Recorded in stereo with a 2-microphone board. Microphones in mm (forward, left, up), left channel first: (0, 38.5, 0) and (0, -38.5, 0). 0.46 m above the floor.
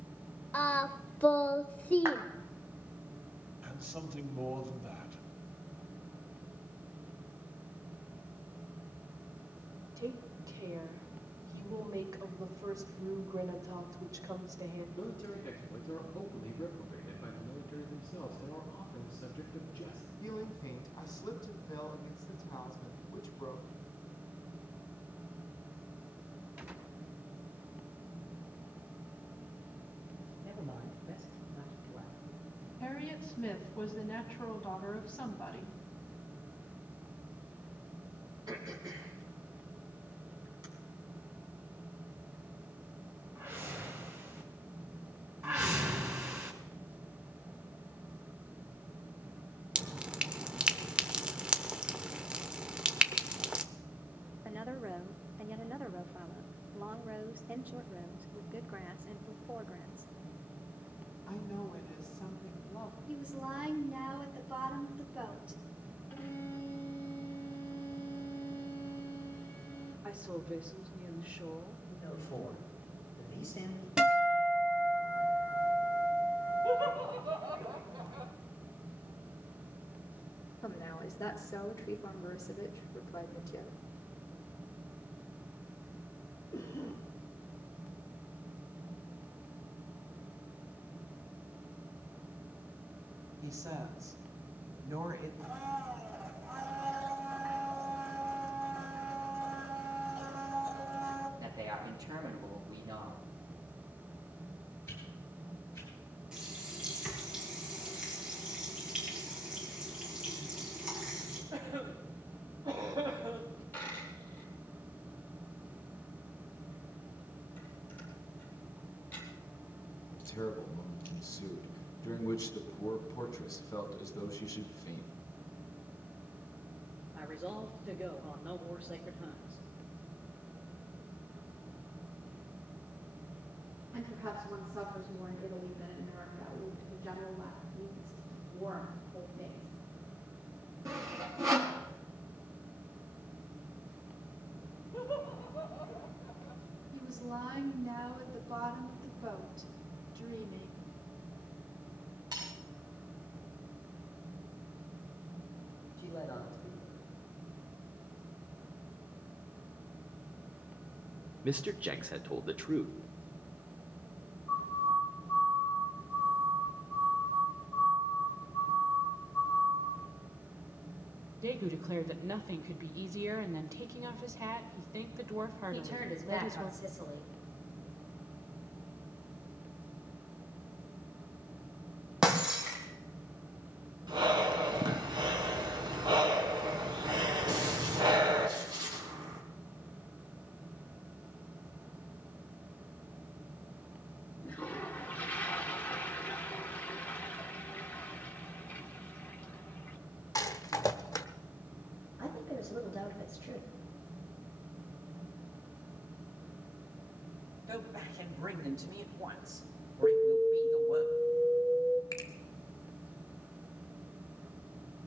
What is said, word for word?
Apple. And something more than that. Take care. You will make of the first blue granatot which comes to hand. Military exploits are openly reprobated by the military themselves and are often the subject of jest. Feeling faint, I slipped and fell against the talisman, which broke. Never mind, best not dwell. Harriet Smith was the natural daughter of somebody. Another row, and yet another row followed. Long rows and short rows, with good grass and with poor grass. I know it is something lovely. He was lying now at the bottom of the boat. I saw vessels near the shore. No forward. The east end. Come now, is that so, Trifon Borisovich? Replied Mitya. He says, nor it. That they are interminable, we know. A terrible moment ensued, during which the poor portress felt as though she should faint. I resolved to go on no more sacred hunts. And perhaps one suffers more in Italy than in America, owing to the general lack of means to keep warm whole days. He was lying now at the bottom of the boat, dreaming. She led on to Mister Jenks had told the truth. Daegu declared that nothing could be easier, and then taking off his hat, he thanked the dwarf heartily. He turned his back on Sicily. There's little doubt if it's true. Go back and bring them to me at once, or it will be the woe.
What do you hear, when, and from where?
0.5 s singing: 20° left (ahead or behind), 0.9 m
2.0 s a clap: 35° right (ahead or behind), 2 m
3.6 s a man speaking: 25° right (ahead or behind), 3 m
10.0 s a woman speaking: 50° right (ahead or behind), 2.5 m
14.9 s a man speaking: 30° left (ahead or behind), 4 m
20.2 s a man speaking: 55° left (ahead or behind), 3 m
26.6 s a gunshot: 30° right (ahead or behind), 3 m
30.4 s a man speaking: 30° right (ahead or behind), 3 m
32.8 s a woman speaking: 20° left (ahead or behind), 3.5 m
38.5 s throat clearing: 60° right (ahead or behind), 4 m
43.4 s a whoosh: 30° right (ahead or behind), 2.5 m
45.4 s a whoosh: 40° right (ahead or behind), 5 m
49.8 s dripping: 15° right (ahead or behind), 0.8 m
54.5 s a woman speaking: 25° right (ahead or behind), 0.8 m
61.3 s a woman speaking: 15° left (ahead or behind), 3 m
63.1 s a woman speaking: 15° right (ahead or behind), 4 m
66.1 s a violin: 25° left (ahead or behind), 3 m
70.0 s a woman speaking: 20° right (ahead or behind), 1.6 m
71.9 s a man speaking: 30° left (ahead or behind), 9.5 m
74.0 s a guitar: 10° right (ahead or behind), 2 m
76.6 s laughter: 70° right (ahead or behind), 3 m
80.6 s a woman speaking: 35° left (ahead or behind), 1.8 m
86.5 s a cough: 45° left (ahead or behind), 7 m
93.4 s a woman speaking: 45° right (ahead or behind), 3 m
95.4 s a blender: 35° right (ahead or behind), 3 m
101.4 s a man speaking: 60° right (ahead or behind), 7 m
104.9 s a whoosh: 30° left (ahead or behind), 10 m
106.3 s a running tap: 10° right (ahead or behind), 7 m
111.5 s a cough: 75° right (ahead or behind), 2.5 m
113.7 s a dropped coin: 25° left (ahead or behind), 4 m
120.3 s a man speaking: 50° left (ahead or behind), 3 m
127.1 s a man speaking: 20° right (ahead or behind), 1.7 m
133.9 s a woman speaking: 40° right (ahead or behind), 4 m
140.8 s sawing: 50° right (ahead or behind), 4 m
144.9 s laughter: 35° left (ahead or behind), 1.9 m
146.9 s a woman speaking: 70° right (ahead or behind), 3.5 m
152.3 s breaking glass: 70° right (ahead or behind), 9 m
156.0 s a man speaking: 40° left (ahead or behind), 3 m
161.4 s a man speaking: 20° right (ahead or behind), 0.8 m
164.5 s a siren: 20° left (ahead or behind), 8.5 m; by 169.9 s 5° left (ahead or behind), 12.5 m
171.4 s a woman speaking: 45° right (ahead or behind), 1.3 m
175.7 s a woman speaking: 50° right (ahead or behind), 4.5 m
182.2 s breaking glass: 10° right (ahead or behind), 4.5 m
184.1 s breathing: 75° right (ahead or behind), 1.5 m
187.5 s a gunshot: 75° right (ahead or behind), 3.5 m
194.4 s a toilet flushing: 20° left (ahead or behind), 1.3 m
200.3 s a rattle: 50° left (ahead or behind), 1.0 m
202.2 s a woman speaking: 35° right (ahead or behind), 7 m
207.7 s a man speaking: 50° right (ahead or behind), 3 m
210.0 s an alarm: 5° right (ahead or behind), 1.6 m
212.1 s a finger snap: 50° left (ahead or behind), 1.3 m